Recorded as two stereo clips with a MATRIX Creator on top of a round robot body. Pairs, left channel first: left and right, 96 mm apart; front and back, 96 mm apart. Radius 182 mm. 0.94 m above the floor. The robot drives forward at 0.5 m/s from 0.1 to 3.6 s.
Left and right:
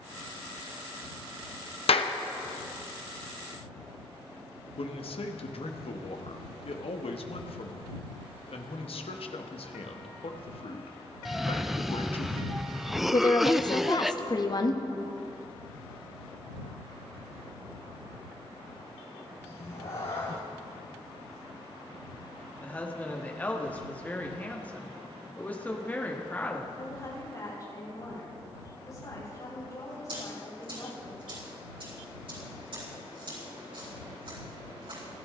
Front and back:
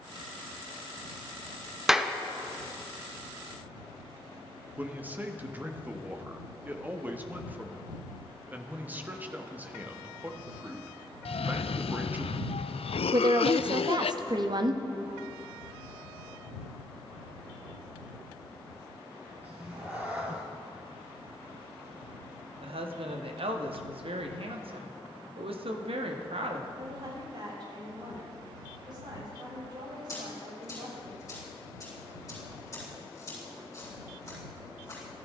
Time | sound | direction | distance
1.9 | a clap | 95° left | 1.2 m
4.8 | a man speaking | 110° left | 1.5 m
11.2 | a cough | 5° right | 0.6 m
13.1 | a woman speaking | 135° left | 1.3 m
19.4 | a cat meowing | 105° left | 4 m
22.6 | a woman speaking | 165° left | 1.9 m
26.8 | a woman speaking | 145° left | 8.5 m
30.1 | a dropped coin | 60° right | 7.5 m